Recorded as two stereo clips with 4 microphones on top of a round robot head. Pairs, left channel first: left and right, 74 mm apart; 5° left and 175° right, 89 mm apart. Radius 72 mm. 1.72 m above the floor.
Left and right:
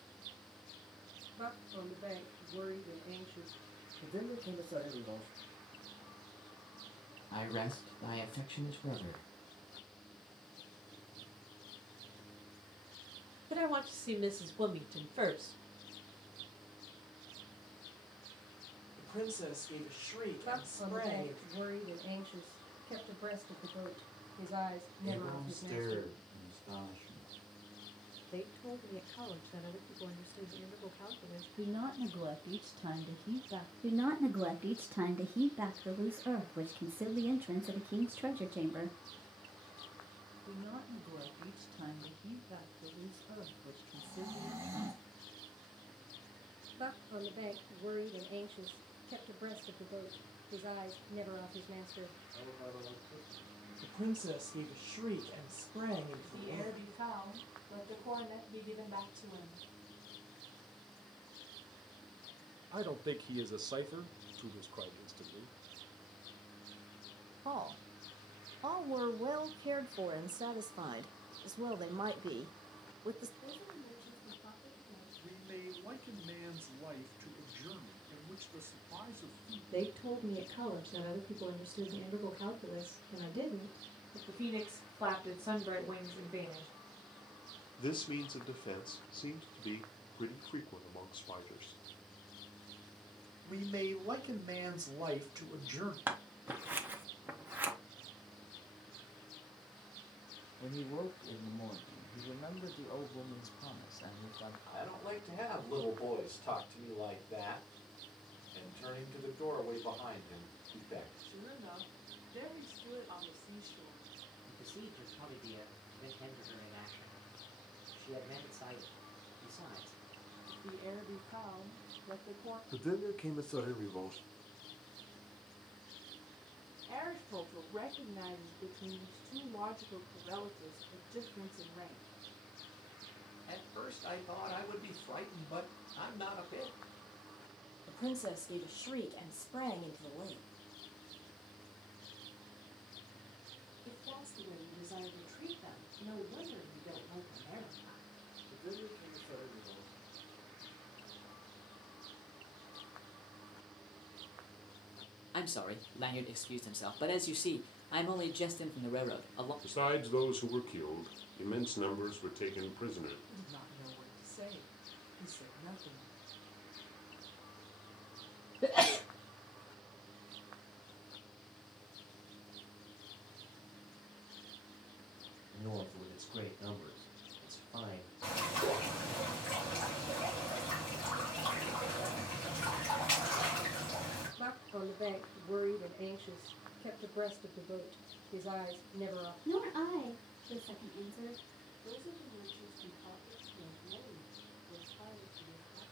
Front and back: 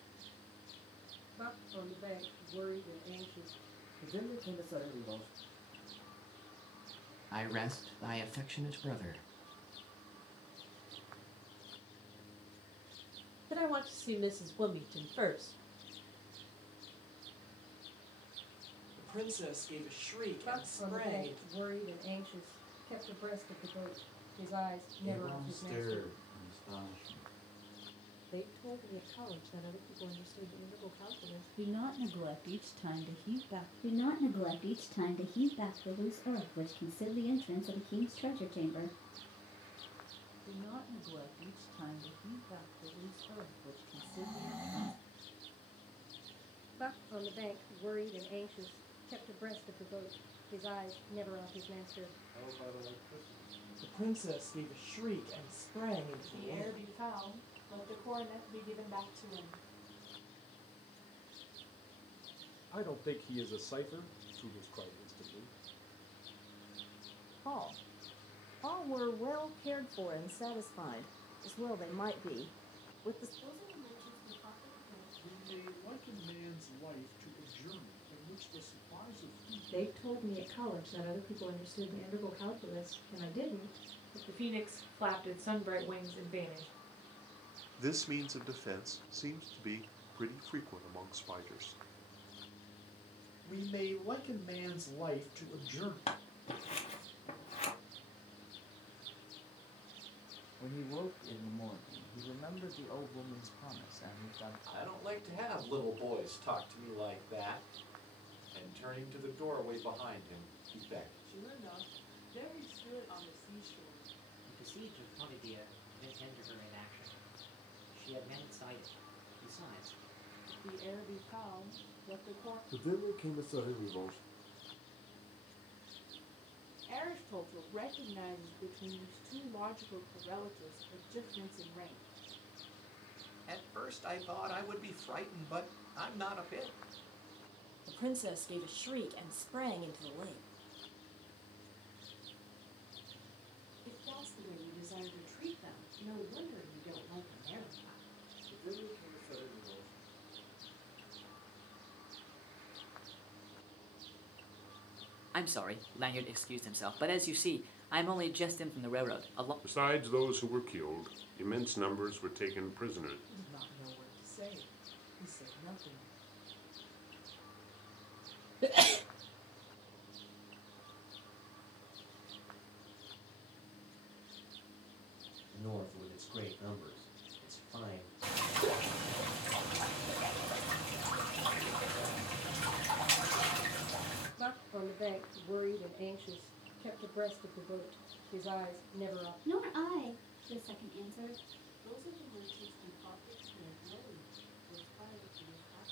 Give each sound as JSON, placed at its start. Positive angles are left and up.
{"t": 1.4, "sound": "a woman speaking", "azimuth_deg": -120, "distance_m": 1.1}
{"t": 4.0, "sound": "a man speaking", "azimuth_deg": -120, "distance_m": 1.6}
{"t": 7.3, "sound": "a man speaking", "azimuth_deg": 100, "distance_m": 1.0}
{"t": 13.5, "sound": "a woman speaking", "azimuth_deg": -115, "distance_m": 0.8}
{"t": 19.0, "sound": "a woman speaking", "azimuth_deg": 150, "distance_m": 2.0}
{"t": 20.4, "sound": "a woman speaking", "azimuth_deg": -125, "distance_m": 1.3}
{"t": 25.0, "sound": "a man speaking", "azimuth_deg": -90, "distance_m": 2.5}
{"t": 28.3, "sound": "a woman speaking", "azimuth_deg": 35, "distance_m": 0.7}
{"t": 31.6, "sound": "a woman speaking", "azimuth_deg": -140, "distance_m": 0.8}
{"t": 33.8, "sound": "a woman speaking", "azimuth_deg": -25, "distance_m": 0.7}
{"t": 40.5, "sound": "a woman speaking", "azimuth_deg": -110, "distance_m": 1.1}
{"t": 43.9, "sound": "snoring", "azimuth_deg": -110, "distance_m": 0.5}
{"t": 46.8, "sound": "a woman speaking", "azimuth_deg": -90, "distance_m": 0.5}
{"t": 52.3, "sound": "a man speaking", "azimuth_deg": -165, "distance_m": 2.5}
{"t": 53.8, "sound": "a woman speaking", "azimuth_deg": -90, "distance_m": 0.8}
{"t": 56.2, "sound": "a woman speaking", "azimuth_deg": -95, "distance_m": 2.0}
{"t": 62.7, "sound": "a man speaking", "azimuth_deg": -60, "distance_m": 0.5}
{"t": 67.5, "sound": "a woman speaking", "azimuth_deg": -65, "distance_m": 0.5}
{"t": 73.4, "sound": "a woman speaking", "azimuth_deg": 140, "distance_m": 2.5}
{"t": 75.2, "sound": "a man speaking", "azimuth_deg": -35, "distance_m": 1.1}
{"t": 79.7, "sound": "a woman speaking", "azimuth_deg": -90, "distance_m": 2.5}
{"t": 84.3, "sound": "a woman speaking", "azimuth_deg": -155, "distance_m": 1.9}
{"t": 87.8, "sound": "a man speaking", "azimuth_deg": 130, "distance_m": 0.8}
{"t": 93.5, "sound": "a man speaking", "azimuth_deg": -60, "distance_m": 1.6}
{"t": 96.1, "sound": "scissors", "azimuth_deg": -30, "distance_m": 0.7}
{"t": 100.6, "sound": "a man speaking", "azimuth_deg": 60, "distance_m": 0.8}
{"t": 104.7, "sound": "a man speaking", "azimuth_deg": 165, "distance_m": 2.5}
{"t": 111.2, "sound": "a woman speaking", "azimuth_deg": -65, "distance_m": 1.4}
{"t": 114.5, "sound": "a man speaking", "azimuth_deg": -155, "distance_m": 1.6}
{"t": 120.5, "sound": "a woman speaking", "azimuth_deg": -90, "distance_m": 1.2}
{"t": 122.7, "sound": "a man speaking", "azimuth_deg": 15, "distance_m": 0.8}
{"t": 126.9, "sound": "a woman speaking", "azimuth_deg": -150, "distance_m": 1.8}
{"t": 133.5, "sound": "a man speaking", "azimuth_deg": 115, "distance_m": 1.2}
{"t": 137.9, "sound": "a woman speaking", "azimuth_deg": 150, "distance_m": 0.8}
{"t": 143.8, "sound": "a woman speaking", "azimuth_deg": -160, "distance_m": 2.0}
{"t": 148.5, "sound": "a man speaking", "azimuth_deg": -145, "distance_m": 2.0}
{"t": 155.3, "sound": "a man speaking", "azimuth_deg": 110, "distance_m": 0.7}
{"t": 159.6, "sound": "a man speaking", "azimuth_deg": 115, "distance_m": 0.8}
{"t": 163.3, "sound": "a woman speaking", "azimuth_deg": -125, "distance_m": 1.3}
{"t": 168.6, "sound": "a sneeze", "azimuth_deg": 170, "distance_m": 0.6}
{"t": 175.5, "sound": "a man speaking", "azimuth_deg": -130, "distance_m": 2.0}
{"t": 178.2, "sound": "a bird", "azimuth_deg": 170, "distance_m": 2.0}
{"t": 184.4, "sound": "a woman speaking", "azimuth_deg": -130, "distance_m": 0.9}
{"t": 189.4, "sound": "a woman speaking", "azimuth_deg": 170, "distance_m": 3.5}
{"t": 191.8, "sound": "a woman speaking", "azimuth_deg": 135, "distance_m": 3.0}